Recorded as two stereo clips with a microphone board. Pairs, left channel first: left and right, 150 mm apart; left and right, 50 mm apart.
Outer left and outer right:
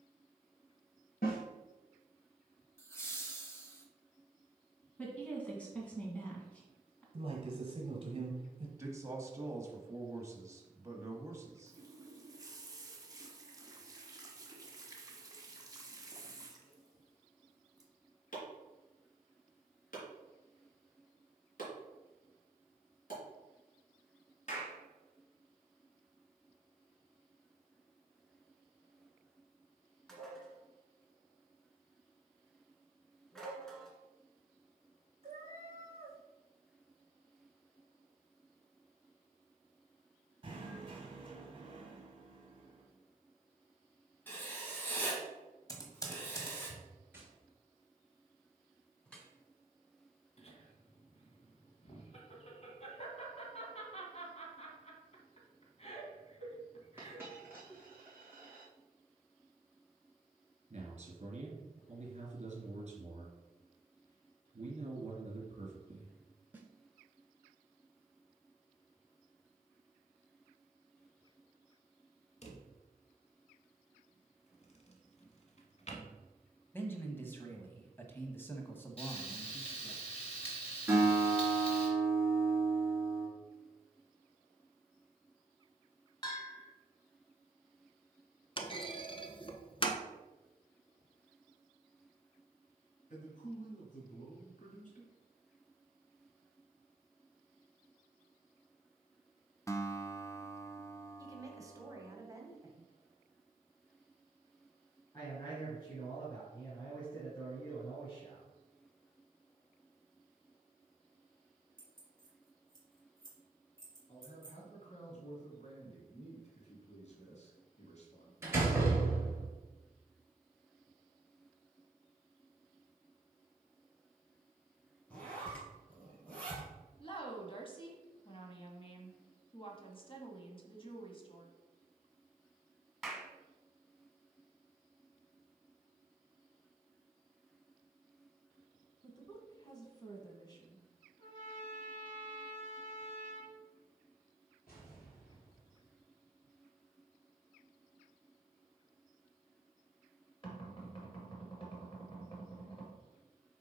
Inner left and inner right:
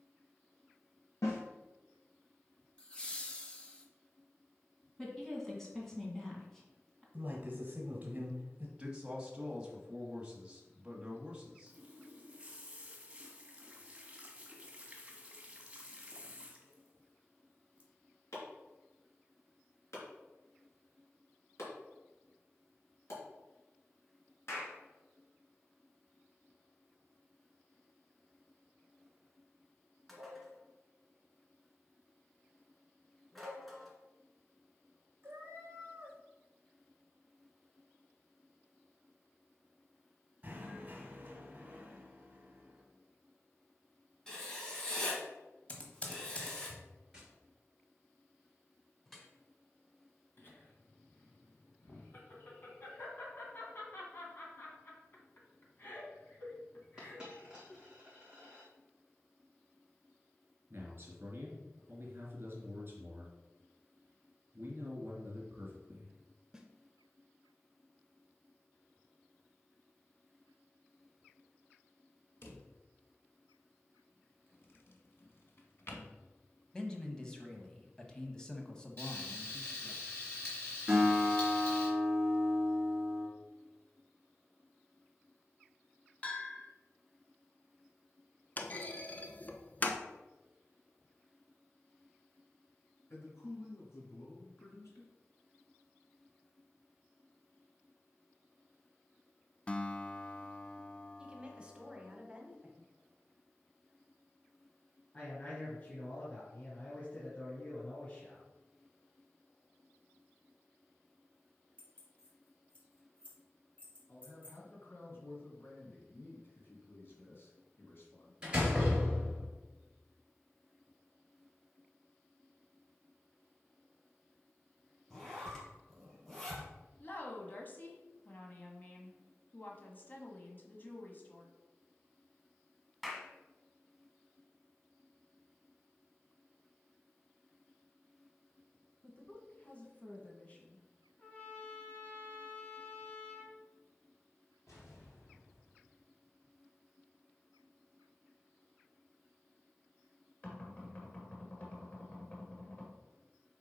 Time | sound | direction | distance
1.2 | a snare drum | 80° left | 3 m
2.8 | laughter | 15° left (ahead or behind) | 1.0 m
5.0 | a woman speaking | 10° left (ahead or behind) | 2 m
7.1 | a man speaking | 35° right (ahead or behind) | 1.2 m
8.8 | a man speaking | 20° right (ahead or behind) | 1.0 m
11.7 | a running tap | 25° right (ahead or behind) | 1.1 m
18.3 | chopping | 65° left (ahead or behind) | 3 m
24.5 | a clap | 55° left (ahead or behind) | 2.0 m
30.1 | dishes clattering | 5° left (ahead or behind) | 1.6 m
35.2 | a cat meowing | 45° right (ahead or behind) | 2.5 m
40.4 | knocking | 35° right (ahead or behind) | 1.4 m
44.3 | writing | 10° left (ahead or behind) | 2 m
45.7 | typing on a keyboard | 25° left (ahead or behind) | 1.4 m
47.1 | tapping | 15° right (ahead or behind) | 3 m
49.0 | dripping | 5° left (ahead or behind) | 1.2 m
50.4 | laughter | 45° left (ahead or behind) | 2 m
57.0 | a dropped coin | 15° right (ahead or behind) | 2.5 m
60.7 | a man speaking | 50° right (ahead or behind) | 3 m
66.5 | a snare drum | 10° right (ahead or behind) | 0.8 m
72.4 | a drawer | 45° left (ahead or behind) | 1.1 m
76.7 | a man speaking | 15° left (ahead or behind) | 1.1 m
79.0 | frying | 40° left (ahead or behind) | 3 m
80.9 | a guitar | 15° right (ahead or behind) | 3 m
86.2 | a bell | 25° left (ahead or behind) | 1.3 m
88.6 | a clunk | 35° left (ahead or behind) | 0.7 m
93.1 | a man speaking | 60° left (ahead or behind) | 3 m
99.7 | a guitar | 20° left (ahead or behind) | 0.5 m
101.2 | a woman speaking | 25° right (ahead or behind) | 1.3 m
105.1 | a man speaking | 30° left (ahead or behind) | 2.5 m
111.8 | keys jangling | 25° left (ahead or behind) | 2.5 m
114.1 | a man speaking | 50° left (ahead or behind) | 2.5 m
118.4 | a door slam | 15° right (ahead or behind) | 3 m
125.1 | a zipper | 10° left (ahead or behind) | 2 m
127.0 | a woman speaking | 35° left (ahead or behind) | 1.3 m
133.0 | a clap | centre (ahead or behind) | 1.4 m
139.0 | a woman speaking | 25° left (ahead or behind) | 1.5 m
141.2 | a trumpet | 35° left (ahead or behind) | 2 m
144.7 | an explosion | 80° left | 3.5 m
150.4 | knocking | 35° left (ahead or behind) | 2 m